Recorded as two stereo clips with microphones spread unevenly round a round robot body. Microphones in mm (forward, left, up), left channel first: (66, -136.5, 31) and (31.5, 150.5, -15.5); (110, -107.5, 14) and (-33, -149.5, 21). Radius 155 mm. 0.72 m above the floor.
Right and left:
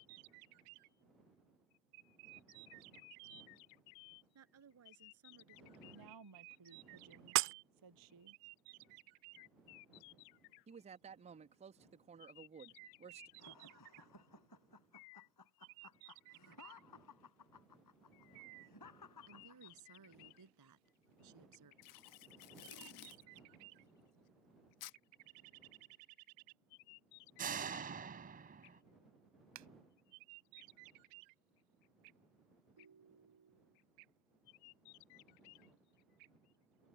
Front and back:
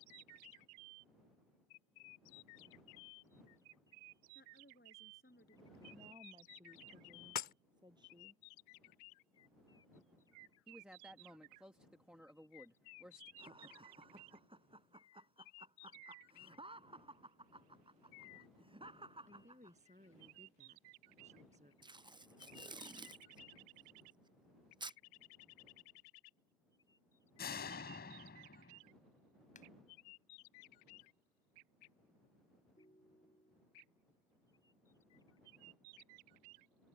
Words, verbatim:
Not otherwise in summer day. Now, my pretty pigeon, said she. He was at that moment close to the corner of a wood, where st- I'm very sorry you did that, she observed.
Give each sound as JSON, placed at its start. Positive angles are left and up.
{"t": 4.3, "sound": "a woman speaking", "azimuth_deg": 65}
{"t": 5.9, "sound": "a woman speaking", "azimuth_deg": 120}
{"t": 7.3, "sound": "breaking glass", "azimuth_deg": 50}
{"t": 10.7, "sound": "a man speaking", "azimuth_deg": 115}
{"t": 13.4, "sound": "laughter", "azimuth_deg": -115}
{"t": 19.3, "sound": "a woman speaking", "azimuth_deg": 130}
{"t": 21.8, "sound": "tape being pulled", "azimuth_deg": -100}
{"t": 27.4, "sound": "a door slam", "azimuth_deg": 35}
{"t": 29.6, "sound": "a finger snap", "azimuth_deg": 75}
{"t": 32.8, "sound": "a ringtone", "azimuth_deg": 80}